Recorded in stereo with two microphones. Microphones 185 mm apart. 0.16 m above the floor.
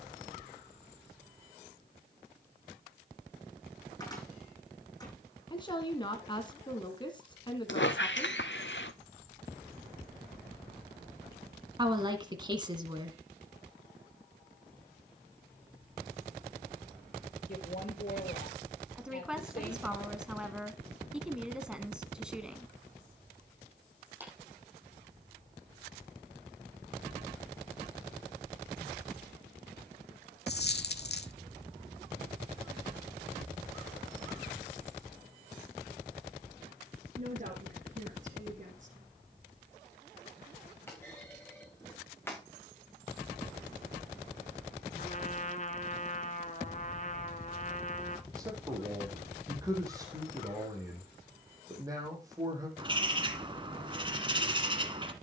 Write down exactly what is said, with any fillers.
And shall you not ask the locusts and the grasshopper? How alike the cases were. Give one boy a rest. At the request of his followers, however, he commuted a sentence to shooting. No doubt you cannot stay against him. Except for Walt, he could have scooped it all in. But now, for him...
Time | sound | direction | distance
4.0 | a cupboard door | 20° left (ahead or behind) | 8 m
5.5 | a woman speaking | 25° left (ahead or behind) | 1.9 m
7.7 | a squeak | 85° left | 1.2 m
11.8 | a woman speaking | 25° right (ahead or behind) | 1.8 m
17.5 | a woman speaking | 45° left (ahead or behind) | 3 m
18.9 | a woman speaking | 5° right (ahead or behind) | 1.2 m
24.2 | a clap | 10° right (ahead or behind) | 6 m
30.5 | a dropped coin | 65° left (ahead or behind) | 0.8 m
37.2 | a woman speaking | 45° right (ahead or behind) | 2.5 m
40.9 | a clunk | 10° left (ahead or behind) | 2.5 m
45.0 | a trumpet | 45° left (ahead or behind) | 1.2 m
48.3 | a man speaking | 20° right (ahead or behind) | 5 m
52.8 | a bird | 25° right (ahead or behind) | 1.3 m